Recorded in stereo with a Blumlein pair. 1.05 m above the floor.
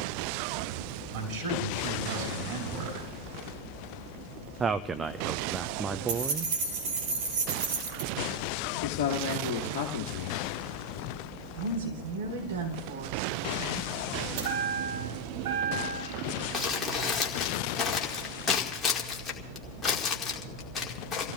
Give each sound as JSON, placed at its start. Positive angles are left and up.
{"t": 1.1, "sound": "a man speaking", "azimuth_deg": -40, "distance_m": 8.0}
{"t": 4.6, "sound": "a man speaking", "azimuth_deg": -15, "distance_m": 0.6}
{"t": 6.1, "sound": "keys jangling", "azimuth_deg": -50, "distance_m": 3.5}
{"t": 8.8, "sound": "a man speaking", "azimuth_deg": 50, "distance_m": 1.6}
{"t": 11.6, "sound": "a woman speaking", "azimuth_deg": -60, "distance_m": 4.5}
{"t": 14.4, "sound": "a chime", "azimuth_deg": -55, "distance_m": 9.0}
{"t": 16.5, "sound": "crumpling", "azimuth_deg": 20, "distance_m": 1.8}